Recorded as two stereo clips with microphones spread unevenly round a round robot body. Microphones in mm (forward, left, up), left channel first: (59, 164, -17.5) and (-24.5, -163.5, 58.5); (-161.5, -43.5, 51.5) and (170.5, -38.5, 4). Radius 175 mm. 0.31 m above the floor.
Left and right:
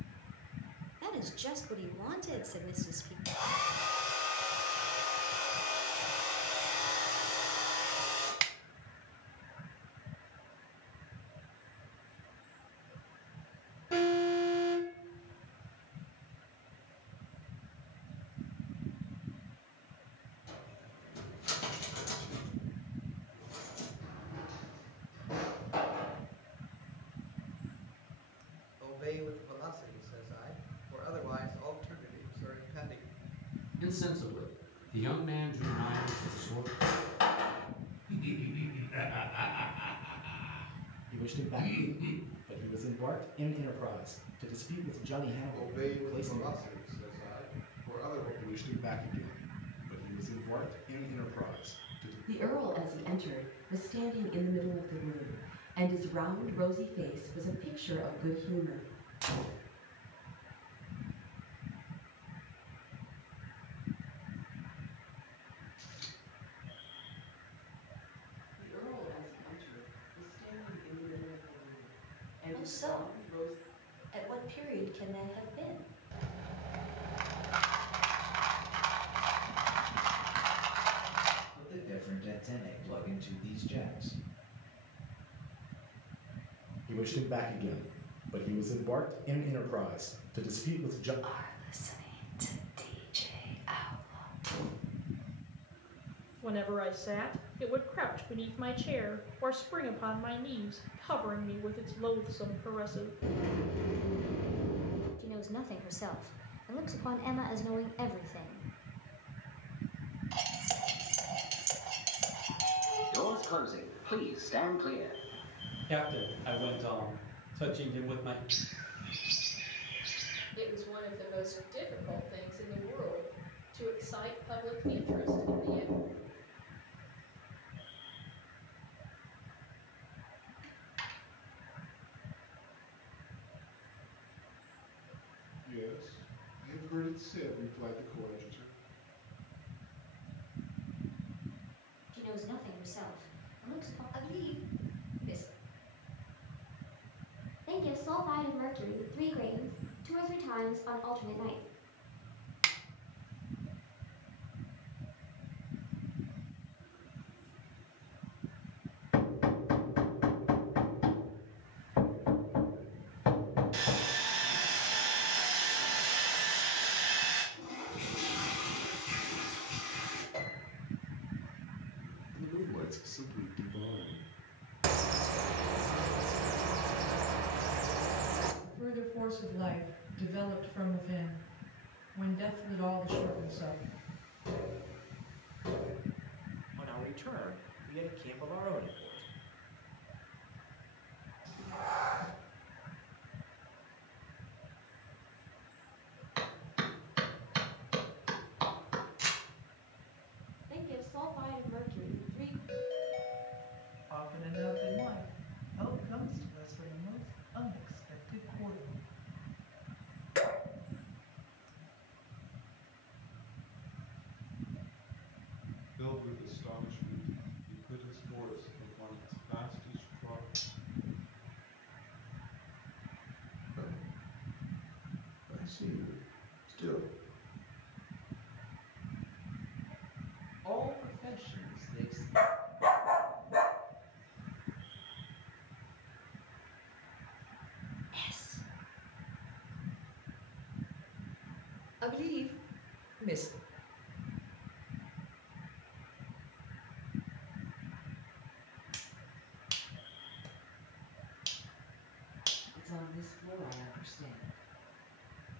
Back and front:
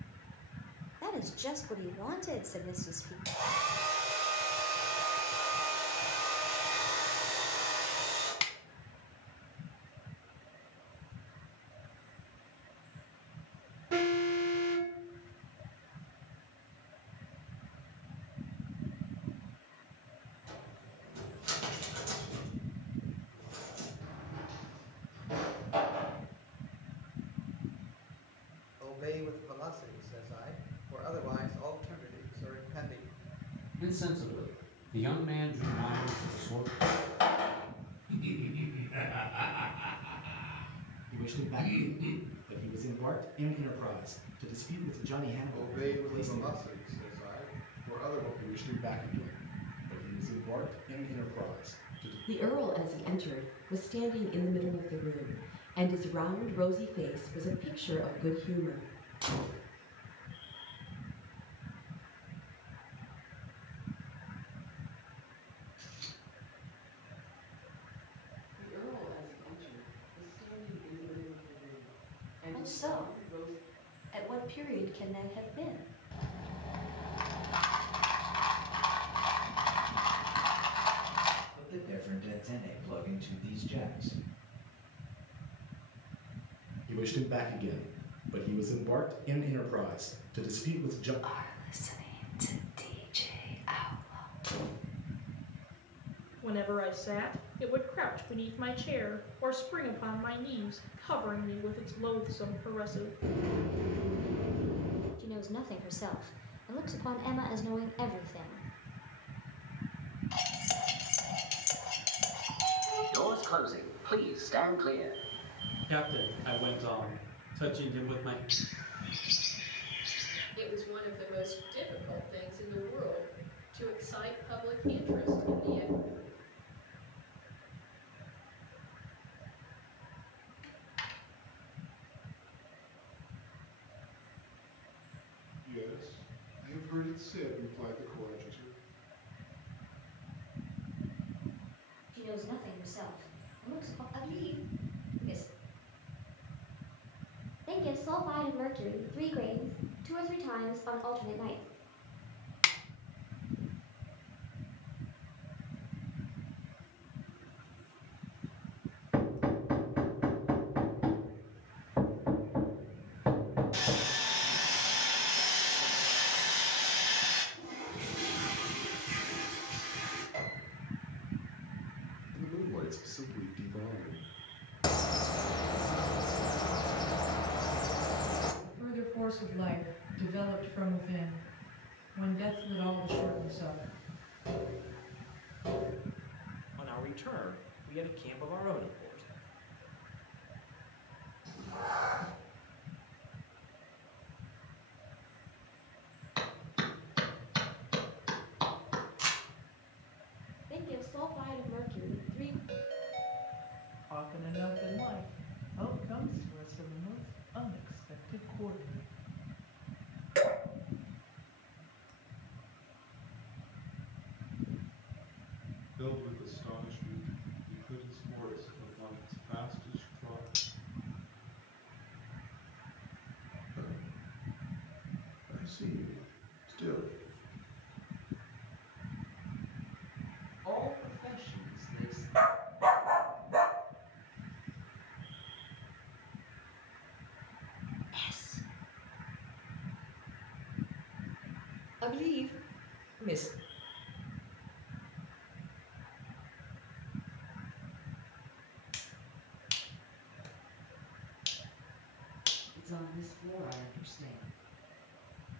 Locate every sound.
1.0 s a woman speaking: 90° right, 0.9 m
3.2 s a hair dryer: 60° left, 3 m
8.4 s a snare drum: 105° right, 0.6 m
13.9 s an alarm: 5° left, 4.5 m
20.5 s a cupboard door: 15° left, 4.5 m
24.0 s a drawer: 5° right, 3.5 m
28.8 s a man speaking: 60° right, 1.6 m
33.8 s a man speaking: 75° left, 1.8 m
35.6 s a drawer: 120° left, 1.0 m
38.1 s laughter: 45° left, 3 m
41.1 s a man speaking: 25° right, 2.5 m
45.5 s a man speaking: 40° right, 3.5 m
48.4 s a man speaking: 60° left, 1.4 m
52.3 s a woman speaking: 100° right, 3.5 m
59.2 s a gunshot: 75° right, 1.1 m
65.8 s scissors: 45° left, 3.5 m
68.6 s a woman speaking: 55° left, 1.4 m
72.5 s a woman speaking: 90° right, 2.5 m
76.1 s a rattle: 100° right, 0.8 m
81.5 s a man speaking: 20° left, 3.5 m
86.9 s a man speaking: 10° right, 1.2 m
91.2 s whispering: 140° right, 3 m
94.4 s a gunshot: 100° right, 1.4 m
96.4 s a woman speaking: 145° left, 0.9 m
103.2 s a sliding door: 45° left, 2.5 m
105.2 s a woman speaking: 100° left, 0.9 m
110.3 s cutlery clinking: 140° right, 1.1 m
112.5 s a sliding door: 10° left, 0.7 m
115.9 s a man speaking: 30° right, 1.6 m
118.5 s a bird: 150° right, 2 m
120.6 s a woman speaking: 15° right, 1.8 m
124.8 s knocking: 50° right, 1.7 m
130.6 s a dropped coin: 165° right, 2.5 m
135.7 s a man speaking: 25° left, 3 m
142.1 s a woman speaking: 50° left, 2.0 m
144.1 s a woman speaking: 30° left, 3 m
147.7 s a woman speaking: 85° left, 1.3 m
152.6 s a snare drum: 145° right, 0.7 m
159.1 s hammering: 85° left, 0.8 m
163.7 s sawing: 75° right, 2.5 m
167.5 s a toilet flushing: 55° left, 3 m
170.3 s a piano: straight ahead, 4.5 m
172.3 s a man speaking: 80° left, 1.3 m
174.8 s a bird: 100° right, 0.8 m
178.6 s a woman speaking: 20° right, 4 m
183.1 s tapping: 40° left, 3.5 m
186.8 s a man speaking: 145° right, 1.1 m
191.4 s a cat meowing: 75° right, 1.3 m
196.4 s a clap: 75° right, 2.5 m
199.2 s crumpling: 40° right, 2 m
200.7 s a woman speaking: 115° right, 1.2 m
202.7 s a ringtone: 25° left, 1.5 m
204.1 s a woman speaking: 80° right, 3 m
210.3 s dripping: 25° left, 4.5 m
216.0 s a man speaking: 50° left, 4 m
220.6 s cutlery clinking: 160° left, 0.6 m
223.8 s a man speaking: 50° right, 3 m
230.6 s a woman speaking: 10° right, 4 m
232.3 s a dog barking: 20° left, 2.5 m
238.1 s whispering: 175° left, 1.0 m
242.0 s a woman speaking: 45° right, 1.2 m
248.9 s a finger snap: 160° left, 1.2 m
252.7 s a woman speaking: 50° left, 3.5 m